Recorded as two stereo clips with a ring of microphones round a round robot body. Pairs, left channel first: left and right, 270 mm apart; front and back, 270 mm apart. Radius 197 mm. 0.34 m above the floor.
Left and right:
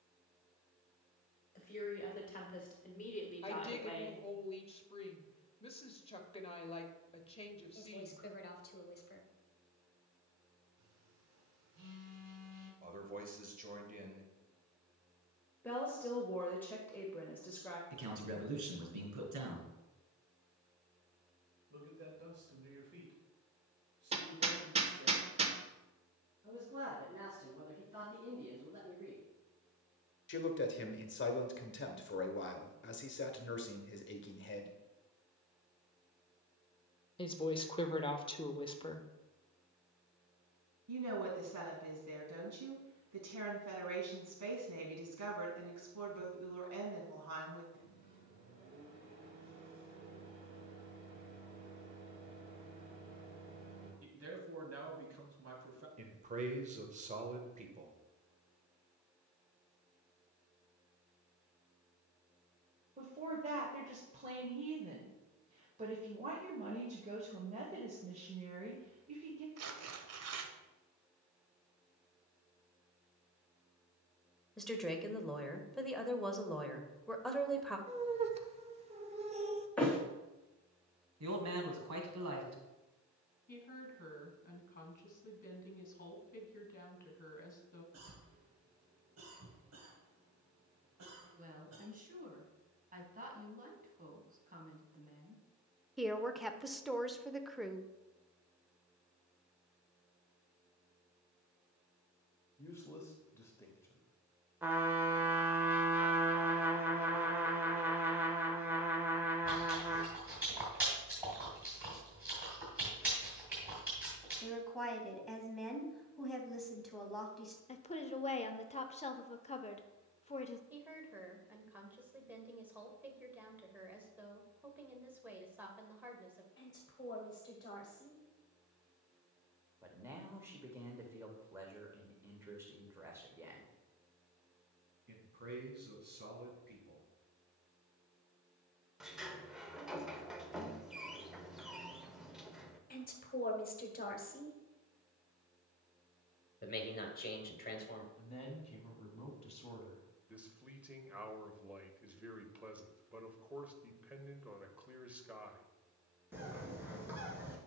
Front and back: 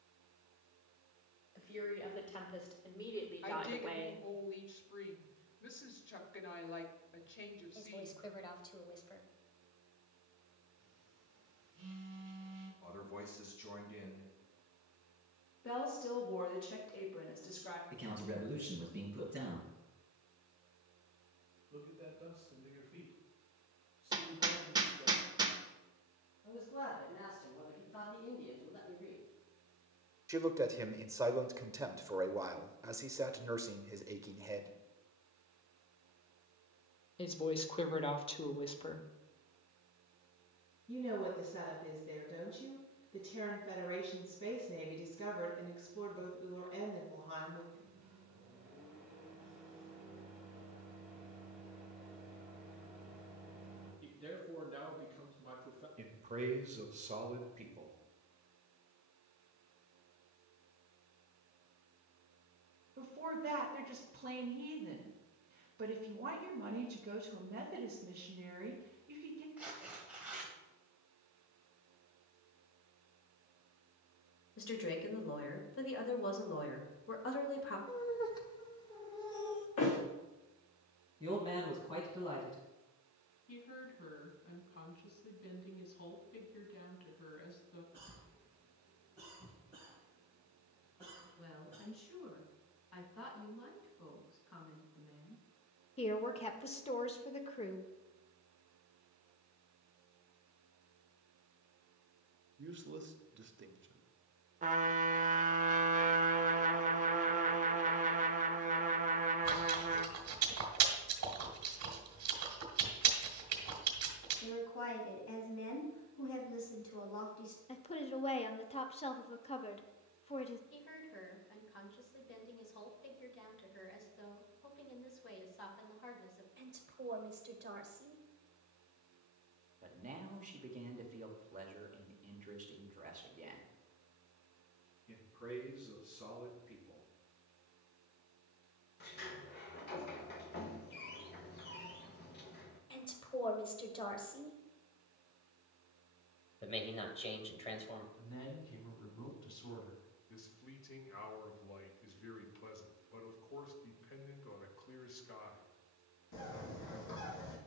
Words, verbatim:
The fury of the tempest immediately I died dig a new away. hole each spring. Missus Chuck and I like a change of His voice scene. quivered off to a whisper. Other voices joined in. Belle still wore the checked apron as described. The counter-revolution was being put down. Look at that dust under your feet. See the gold in the sky. I was glad I didn't ask him whether he thought the Indians would let me read. She looked at him in silent contempt for a while, as he sat nursing his aching head. His voice quivered off to a whisper. You know what the setup is there, don't you? The Terran Federation Space Navy discovered and explored both Uller and Niflheim with... He therefore now becomes my professor. In praise of solid people. Before that, they're just plain heathen. But if you want your money to go to a Methodist missionary, you could get... Mister Drake and the lawyer, for the other was a lawyer, were utterly powerless. The old man was quite delighted. He heard her, unconsciously bending his whole figure down to her as though... Well, I'm sure. I thought you liked folks, commented the man. Here were kept the stores for the crew. Useless distinction. They were quieted as men who have listened to a lofty story. I've put it away on the top shelf of a cupboard, for it is... He heard her, unconsciously bending his whole figure down to her as though hoping in this way to soften the hardness of... And poor Mister Darcy. But now she began to feel pleasure and interest in dress again. In praise of solid people. And poor Mister Darcy. But may he not change and transform? And then came a remote disorder. This fleeting hour of light is very pleasant, but of course dependent on a clear sky.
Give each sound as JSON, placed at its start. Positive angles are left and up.
{"t": 1.6, "sound": "a woman speaking", "azimuth_deg": 40, "distance_m": 1.9}
{"t": 3.4, "sound": "a woman speaking", "azimuth_deg": 25, "distance_m": 1.6}
{"t": 7.8, "sound": "a woman speaking", "azimuth_deg": 65, "distance_m": 1.6}
{"t": 10.8, "sound": "a phone buzzing", "azimuth_deg": -130, "distance_m": 1.8}
{"t": 12.8, "sound": "a man speaking", "azimuth_deg": -40, "distance_m": 2.0}
{"t": 15.6, "sound": "a woman speaking", "azimuth_deg": 10, "distance_m": 1.6}
{"t": 17.9, "sound": "a man speaking", "azimuth_deg": -95, "distance_m": 4.0}
{"t": 21.7, "sound": "a man speaking", "azimuth_deg": -120, "distance_m": 2.0}
{"t": 24.1, "sound": "hammering", "azimuth_deg": -125, "distance_m": 0.8}
{"t": 26.4, "sound": "a man speaking", "azimuth_deg": -15, "distance_m": 4.5}
{"t": 30.3, "sound": "a man speaking", "azimuth_deg": 105, "distance_m": 1.1}
{"t": 37.2, "sound": "a woman speaking", "azimuth_deg": 45, "distance_m": 1.0}
{"t": 40.9, "sound": "a woman speaking", "azimuth_deg": -75, "distance_m": 4.0}
{"t": 47.7, "sound": "a microwave", "azimuth_deg": -85, "distance_m": 4.5}
{"t": 54.0, "sound": "a man speaking", "azimuth_deg": -70, "distance_m": 2.5}
{"t": 56.0, "sound": "a man speaking", "azimuth_deg": -135, "distance_m": 1.0}
{"t": 63.0, "sound": "a woman speaking", "azimuth_deg": -145, "distance_m": 1.1}
{"t": 69.6, "sound": "tearing paper", "azimuth_deg": -95, "distance_m": 1.1}
{"t": 74.6, "sound": "a woman speaking", "azimuth_deg": 0, "distance_m": 1.6}
{"t": 77.9, "sound": "laughter", "azimuth_deg": -55, "distance_m": 1.2}
{"t": 79.8, "sound": "a thud", "azimuth_deg": 5, "distance_m": 3.5}
{"t": 81.2, "sound": "a man speaking", "azimuth_deg": -80, "distance_m": 2.5}
{"t": 83.5, "sound": "a woman speaking", "azimuth_deg": 30, "distance_m": 3.0}
{"t": 87.9, "sound": "a cough", "azimuth_deg": -80, "distance_m": 2.0}
{"t": 91.4, "sound": "a woman speaking", "azimuth_deg": -30, "distance_m": 3.0}
{"t": 96.0, "sound": "a woman speaking", "azimuth_deg": 0, "distance_m": 0.9}
{"t": 102.6, "sound": "a man speaking", "azimuth_deg": 165, "distance_m": 1.0}
{"t": 104.6, "sound": "a trumpet", "azimuth_deg": -165, "distance_m": 0.6}
{"t": 109.5, "sound": "chewing", "azimuth_deg": -175, "distance_m": 2.0}
{"t": 114.4, "sound": "a woman speaking", "azimuth_deg": 0, "distance_m": 3.0}
{"t": 117.7, "sound": "a woman speaking", "azimuth_deg": 45, "distance_m": 0.9}
{"t": 120.7, "sound": "a woman speaking", "azimuth_deg": -10, "distance_m": 1.9}
{"t": 126.6, "sound": "a woman speaking", "azimuth_deg": 160, "distance_m": 1.5}
{"t": 129.8, "sound": "a man speaking", "azimuth_deg": -160, "distance_m": 1.3}
{"t": 135.1, "sound": "a man speaking", "azimuth_deg": -40, "distance_m": 3.5}
{"t": 139.0, "sound": "a sliding door", "azimuth_deg": -5, "distance_m": 1.2}
{"t": 142.9, "sound": "a woman speaking", "azimuth_deg": 60, "distance_m": 1.7}
{"t": 146.6, "sound": "a man speaking", "azimuth_deg": 55, "distance_m": 1.8}
{"t": 148.2, "sound": "a man speaking", "azimuth_deg": 25, "distance_m": 1.9}
{"t": 150.3, "sound": "a man speaking", "azimuth_deg": -5, "distance_m": 1.6}
{"t": 156.3, "sound": "a bird", "azimuth_deg": -10, "distance_m": 3.0}